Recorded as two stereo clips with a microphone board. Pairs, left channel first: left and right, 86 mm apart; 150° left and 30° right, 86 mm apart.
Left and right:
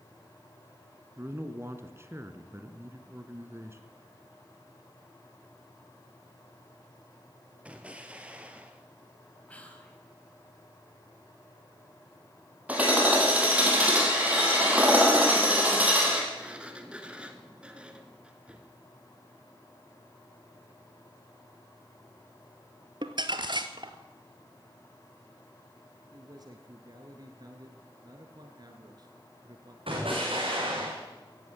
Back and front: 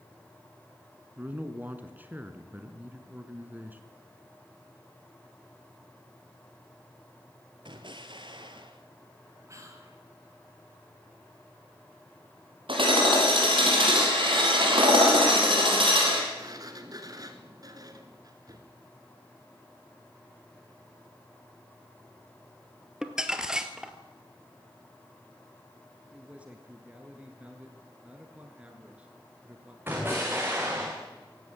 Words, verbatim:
There was no want of charity, but it needed organization. Frugality founded not upon avarice, but upon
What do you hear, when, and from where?
1.2 s a man speaking: 80° right, 1.2 m
7.7 s an explosion: 15° right, 1.2 m
9.5 s whispering: 20° left, 2.5 m
12.7 s hammering: 15° right, 3.5 m
16.3 s a sliding door: 15° right, 1.4 m
23.0 s crumpling: 110° right, 1.0 m
26.1 s a man speaking: 105° right, 1.5 m
29.9 s an explosion: 95° right, 4 m